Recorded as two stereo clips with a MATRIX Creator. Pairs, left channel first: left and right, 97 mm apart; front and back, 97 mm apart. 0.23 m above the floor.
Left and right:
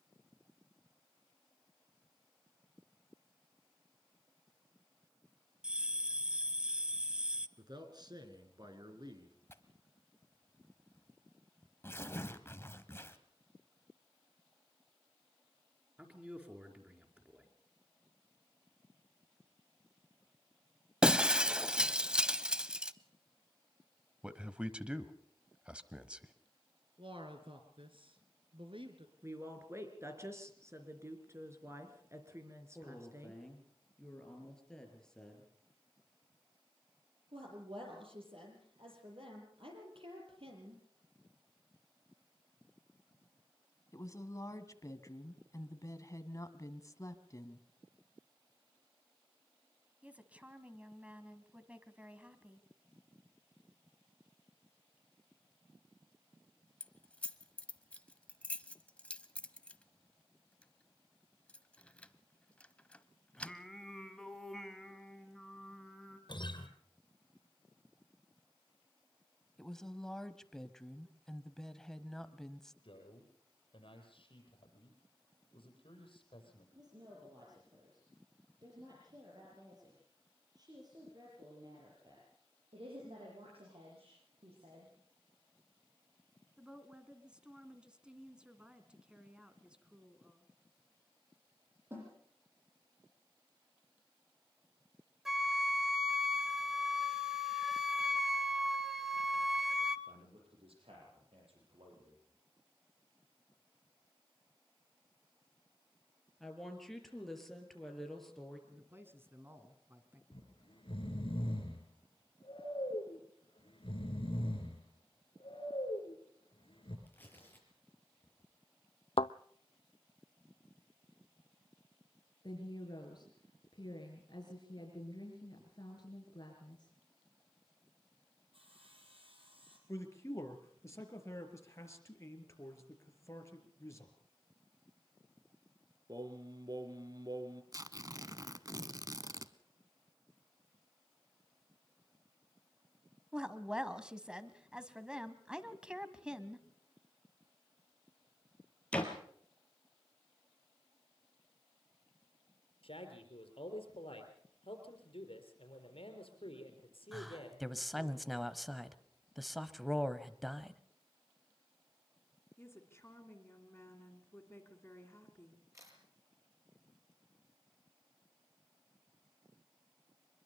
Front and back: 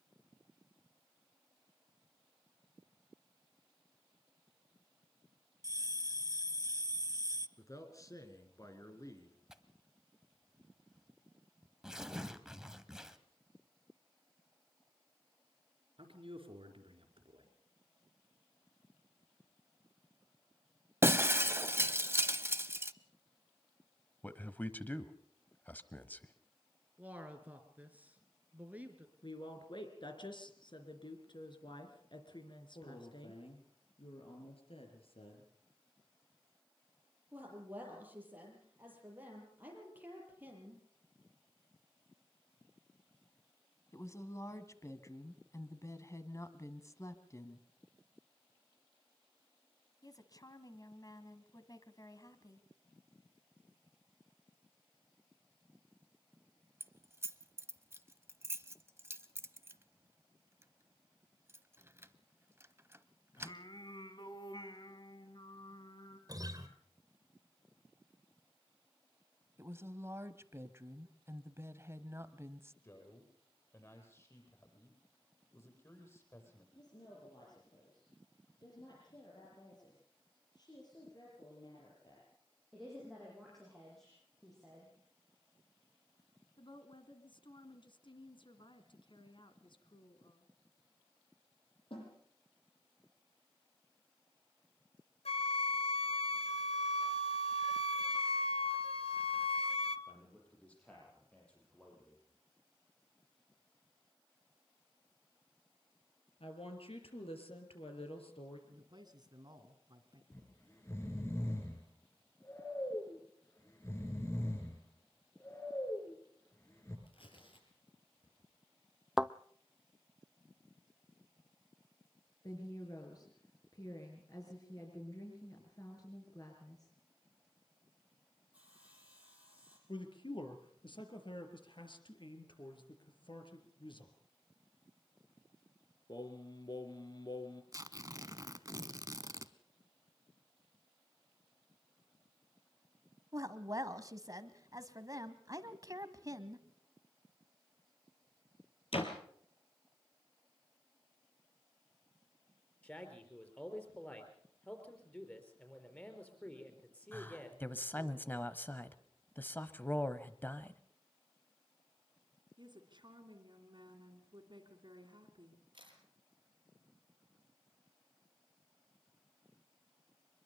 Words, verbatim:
Without saying by your leave, how can you afford to bring up the boy? What have we to do? Asked Nancy. Laura thought this, believed it. We won't wait, Duchess, said the Duke to his wife at three minutes Poor past eight. Thing. You were almost dead, he said. Well, well, she said. As for them, I don't care a pin. It was a large bedroom, and the bed had not been slept in. He is a charming young man and would make her very happy. It was a large bedroom, and the bed had not been still. A nice she cabin was a curious specimen. Miss Noble, I suppose, does not care about Nancy. She is so dreadfully matter of fact. It isn't that I want to hedge, he said. The boat weathered the storm, and Justinian survived to carry out his cruel oath. I want you to listen to a little story. It replaces them all, I think. Then he arose, peering as if he had been drinking a fountain of gladness. For the cure, the psychotherapist has to aim towards the cathartic result. Boom, boom, boom. Well, well, she said. As for them, I don't care a pin. Shaggy, who was always polite, helped him to do this, and when the man was free and could see again... There was silence now outside. The soft roar had died. He is a charming young man and would make her very happy.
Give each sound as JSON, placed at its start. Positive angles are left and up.
{"t": 5.6, "sound": "a bell", "azimuth_deg": -165, "distance_m": 0.7}
{"t": 7.6, "sound": "a man speaking", "azimuth_deg": -50, "distance_m": 3.5}
{"t": 9.5, "sound": "tearing paper", "azimuth_deg": 105, "distance_m": 1.4}
{"t": 16.0, "sound": "a man speaking", "azimuth_deg": -165, "distance_m": 4.0}
{"t": 21.0, "sound": "breaking glass", "azimuth_deg": -160, "distance_m": 0.7}
{"t": 24.2, "sound": "a man speaking", "azimuth_deg": -35, "distance_m": 1.1}
{"t": 27.0, "sound": "a man speaking", "azimuth_deg": -110, "distance_m": 3.0}
{"t": 29.2, "sound": "a woman speaking", "azimuth_deg": -30, "distance_m": 4.0}
{"t": 32.8, "sound": "a man speaking", "azimuth_deg": 5, "distance_m": 5.0}
{"t": 37.3, "sound": "a woman speaking", "azimuth_deg": -110, "distance_m": 8.0}
{"t": 43.9, "sound": "a woman speaking", "azimuth_deg": 45, "distance_m": 1.7}
{"t": 50.0, "sound": "a woman speaking", "azimuth_deg": -20, "distance_m": 2.0}
{"t": 56.8, "sound": "keys jangling", "azimuth_deg": 155, "distance_m": 0.8}
{"t": 63.4, "sound": "singing", "azimuth_deg": 5, "distance_m": 1.8}
{"t": 66.3, "sound": "a guitar", "azimuth_deg": 125, "distance_m": 2.5}
{"t": 69.6, "sound": "a woman speaking", "azimuth_deg": 170, "distance_m": 1.1}
{"t": 72.8, "sound": "a man speaking", "azimuth_deg": 60, "distance_m": 6.5}
{"t": 76.8, "sound": "a woman speaking", "azimuth_deg": -45, "distance_m": 6.0}
{"t": 82.7, "sound": "a woman speaking", "azimuth_deg": -90, "distance_m": 8.5}
{"t": 86.6, "sound": "a woman speaking", "azimuth_deg": -10, "distance_m": 2.0}
{"t": 91.9, "sound": "a snare drum", "azimuth_deg": -25, "distance_m": 10.0}
{"t": 95.2, "sound": "a flute", "azimuth_deg": -5, "distance_m": 0.8}
{"t": 100.1, "sound": "a man speaking", "azimuth_deg": -80, "distance_m": 7.5}
{"t": 106.4, "sound": "a woman speaking", "azimuth_deg": 5, "distance_m": 4.5}
{"t": 108.7, "sound": "a man speaking", "azimuth_deg": -150, "distance_m": 2.5}
{"t": 110.3, "sound": "snoring", "azimuth_deg": 60, "distance_m": 8.0}
{"t": 117.1, "sound": "tearing paper", "azimuth_deg": 20, "distance_m": 5.5}
{"t": 119.2, "sound": "a thud", "azimuth_deg": 95, "distance_m": 0.6}
{"t": 122.4, "sound": "a woman speaking", "azimuth_deg": 50, "distance_m": 5.0}
{"t": 128.5, "sound": "sawing", "azimuth_deg": -105, "distance_m": 5.5}
{"t": 129.9, "sound": "a man speaking", "azimuth_deg": 30, "distance_m": 4.0}
{"t": 136.1, "sound": "singing", "azimuth_deg": -45, "distance_m": 1.5}
{"t": 137.7, "sound": "tearing paper", "azimuth_deg": -135, "distance_m": 0.9}
{"t": 143.3, "sound": "a woman speaking", "azimuth_deg": -165, "distance_m": 1.4}
{"t": 148.9, "sound": "a door slam", "azimuth_deg": 10, "distance_m": 3.5}
{"t": 152.8, "sound": "a man speaking", "azimuth_deg": 75, "distance_m": 4.0}
{"t": 157.1, "sound": "a man speaking", "azimuth_deg": -5, "distance_m": 1.1}
{"t": 162.6, "sound": "a woman speaking", "azimuth_deg": 155, "distance_m": 2.5}
{"t": 165.7, "sound": "a camera shutter", "azimuth_deg": -145, "distance_m": 5.5}